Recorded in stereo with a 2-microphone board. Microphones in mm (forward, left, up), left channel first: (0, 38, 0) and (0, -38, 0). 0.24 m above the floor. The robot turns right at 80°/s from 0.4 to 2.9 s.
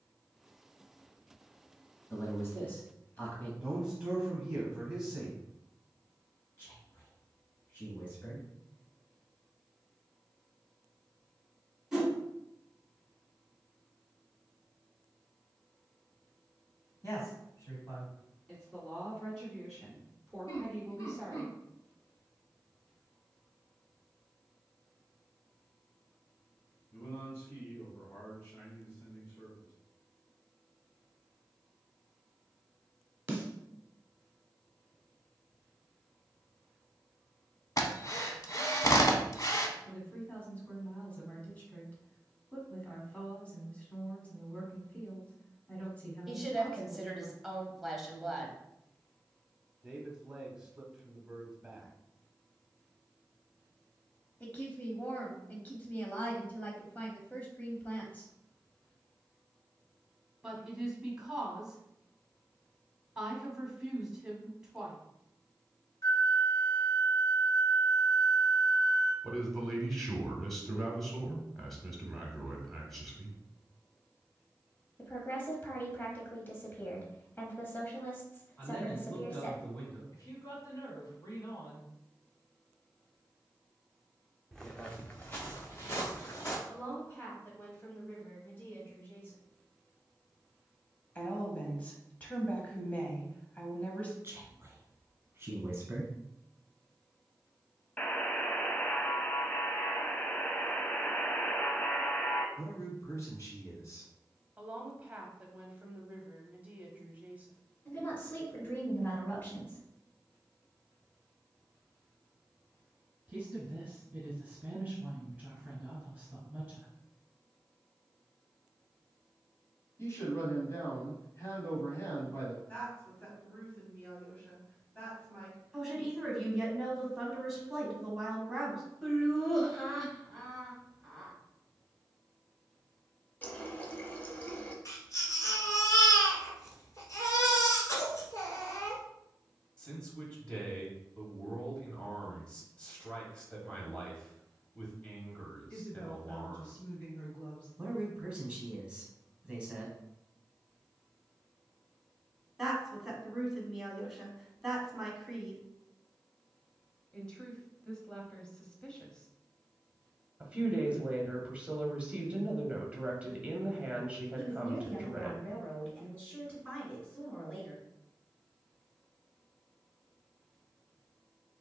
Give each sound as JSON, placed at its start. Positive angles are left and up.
{"t": 2.1, "sound": "a man speaking", "azimuth_deg": 75, "distance_m": 1.6}
{"t": 3.6, "sound": "a man speaking", "side_deg": -10, "distance_m": 1.2}
{"t": 6.6, "sound": "a man speaking", "side_deg": 30, "distance_m": 1.4}
{"t": 11.9, "sound": "a whoosh", "side_deg": -10, "distance_m": 1.7}
{"t": 17.0, "sound": "a man speaking", "side_deg": 45, "distance_m": 2.0}
{"t": 18.5, "sound": "a woman speaking", "side_deg": 10, "distance_m": 2.5}
{"t": 20.5, "sound": "laughter", "side_deg": 40, "distance_m": 1.9}
{"t": 26.9, "sound": "a man speaking", "side_deg": 30, "distance_m": 1.5}
{"t": 33.3, "sound": "a snare drum", "side_deg": -25, "distance_m": 1.2}
{"t": 37.8, "sound": "a drill", "side_deg": 50, "distance_m": 0.7}
{"t": 39.9, "sound": "a woman speaking", "side_deg": 20, "distance_m": 1.5}
{"t": 46.3, "sound": "a woman speaking", "side_deg": -5, "distance_m": 1.0}
{"t": 49.8, "sound": "a man speaking", "side_deg": -10, "distance_m": 1.1}
{"t": 54.4, "sound": "a woman speaking", "side_deg": 25, "distance_m": 1.0}
{"t": 60.4, "sound": "a woman speaking", "side_deg": -10, "distance_m": 1.3}
{"t": 66.0, "sound": "a flute", "side_deg": 45, "distance_m": 0.7}
{"t": 69.2, "sound": "a man speaking", "side_deg": 0, "distance_m": 1.0}
{"t": 75.0, "sound": "a woman speaking", "side_deg": 25, "distance_m": 1.2}
{"t": 78.6, "sound": "a man speaking", "side_deg": 20, "distance_m": 2.5}
{"t": 80.1, "sound": "a woman speaking", "side_deg": 50, "distance_m": 1.9}
{"t": 84.5, "sound": "footsteps", "side_deg": 5, "distance_m": 0.8}
{"t": 86.7, "sound": "a woman speaking", "side_deg": 30, "distance_m": 1.3}
{"t": 91.2, "sound": "a woman speaking", "side_deg": 20, "distance_m": 1.3}
{"t": 94.2, "sound": "a man speaking", "side_deg": -35, "distance_m": 1.6}
{"t": 98.0, "sound": "a buzzer", "side_deg": 20, "distance_m": 0.5}
{"t": 102.6, "sound": "a man speaking", "side_deg": 40, "distance_m": 2.0}
{"t": 104.6, "sound": "a woman speaking", "side_deg": -20, "distance_m": 1.0}
{"t": 107.8, "sound": "a woman speaking", "side_deg": 25, "distance_m": 2.0}
{"t": 113.3, "sound": "a woman speaking", "side_deg": -15, "distance_m": 1.4}
{"t": 120.0, "sound": "a man speaking", "side_deg": 40, "distance_m": 1.8}
{"t": 122.7, "sound": "a woman speaking", "side_deg": 20, "distance_m": 1.7}
{"t": 125.7, "sound": "a woman speaking", "side_deg": -5, "distance_m": 2.0}
{"t": 129.0, "sound": "laughter", "side_deg": 0, "distance_m": 1.3}
{"t": 133.4, "sound": "a running tap", "side_deg": 25, "distance_m": 0.7}
{"t": 134.8, "sound": "a baby crying", "side_deg": 45, "distance_m": 1.6}
{"t": 139.8, "sound": "a man speaking", "side_deg": 15, "distance_m": 1.4}
{"t": 145.7, "sound": "a woman speaking", "side_deg": 20, "distance_m": 1.4}
{"t": 147.8, "sound": "a man speaking", "side_deg": -15, "distance_m": 1.5}
{"t": 152.6, "sound": "a woman speaking", "side_deg": -5, "distance_m": 1.5}
{"t": 157.1, "sound": "a woman speaking", "side_deg": 15, "distance_m": 0.9}
{"t": 160.4, "sound": "a woman speaking", "side_deg": -20, "distance_m": 1.0}
{"t": 164.4, "sound": "a woman speaking", "side_deg": 15, "distance_m": 2.0}